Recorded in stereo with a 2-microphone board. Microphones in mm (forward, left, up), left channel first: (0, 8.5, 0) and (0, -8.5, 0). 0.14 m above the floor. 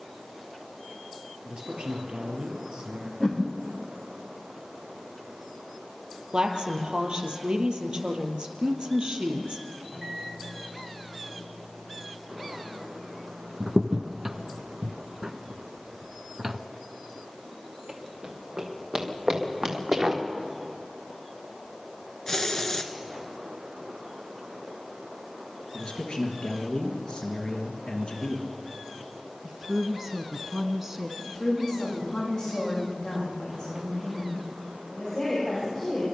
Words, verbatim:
Description of Galilee, Samaria. Blacks and polishes ladies' and children's boots and shoes. Description of Galilee, Samaria, and Judea. He threw himself upon his sword. He threw himself upon his sword and died by his own hand.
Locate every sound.
1.4 s a man speaking: 65° right (ahead or behind), 3.5 m
3.2 s a whoosh: 30° left (ahead or behind), 3.5 m
6.3 s a woman speaking: 70° right (ahead or behind), 3 m
9.8 s a microwave: 15° right (ahead or behind), 7 m
13.6 s a crack: 25° right (ahead or behind), 1.0 m
17.9 s running footsteps: 70° right (ahead or behind), 4 m; by 20.2 s 40° right (ahead or behind), 4 m
22.3 s a hiss: 25° left (ahead or behind), 1.4 m
25.7 s a man speaking: 55° left (ahead or behind), 3 m
29.4 s a woman speaking: 25° right (ahead or behind), 1.2 m
31.2 s a woman speaking: 55° left (ahead or behind), 9.5 m
34.9 s a woman speaking: 40° left (ahead or behind), 9.5 m